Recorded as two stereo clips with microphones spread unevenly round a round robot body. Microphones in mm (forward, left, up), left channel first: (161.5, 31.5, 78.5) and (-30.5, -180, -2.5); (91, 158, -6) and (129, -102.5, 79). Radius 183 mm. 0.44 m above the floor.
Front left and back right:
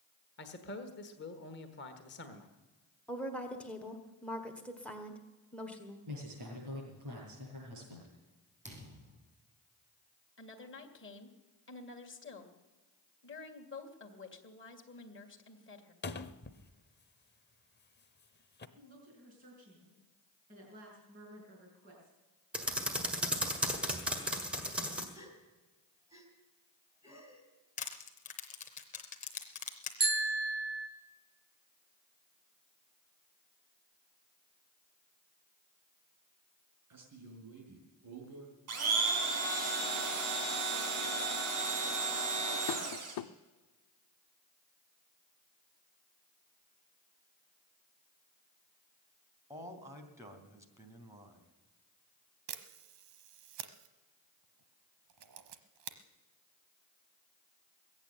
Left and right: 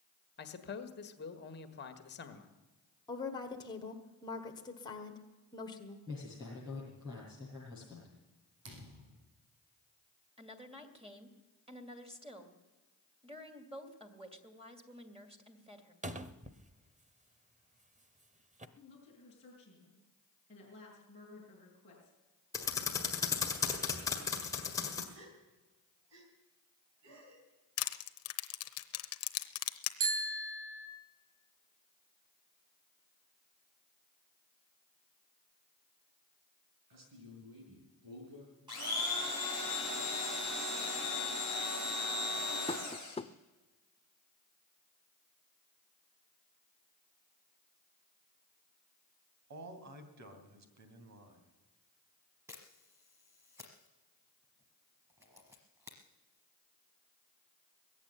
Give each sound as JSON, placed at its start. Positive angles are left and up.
{"t": 0.4, "sound": "a man speaking", "azimuth_deg": 110, "distance_m": 1.5}
{"t": 3.1, "sound": "a woman speaking", "azimuth_deg": 150, "distance_m": 1.3}
{"t": 6.1, "sound": "a woman speaking", "azimuth_deg": -160, "distance_m": 8.0}
{"t": 8.7, "sound": "a thud", "azimuth_deg": -65, "distance_m": 5.0}
{"t": 10.4, "sound": "a woman speaking", "azimuth_deg": -5, "distance_m": 2.5}
{"t": 16.0, "sound": "a cupboard door", "azimuth_deg": -10, "distance_m": 0.9}
{"t": 18.8, "sound": "a woman speaking", "azimuth_deg": 165, "distance_m": 5.0}
{"t": 22.5, "sound": "typing on a keyboard", "azimuth_deg": 155, "distance_m": 1.4}
{"t": 25.1, "sound": "a gasp", "azimuth_deg": -55, "distance_m": 5.0}
{"t": 27.8, "sound": "crushing", "azimuth_deg": 120, "distance_m": 0.7}
{"t": 30.0, "sound": "a bicycle bell", "azimuth_deg": -80, "distance_m": 2.5}
{"t": 36.9, "sound": "a man speaking", "azimuth_deg": -110, "distance_m": 5.0}
{"t": 38.7, "sound": "a blender", "azimuth_deg": -165, "distance_m": 3.5}
{"t": 42.7, "sound": "tapping", "azimuth_deg": 45, "distance_m": 0.6}
{"t": 49.5, "sound": "a man speaking", "azimuth_deg": -55, "distance_m": 3.0}
{"t": 52.5, "sound": "a camera shutter", "azimuth_deg": -165, "distance_m": 0.9}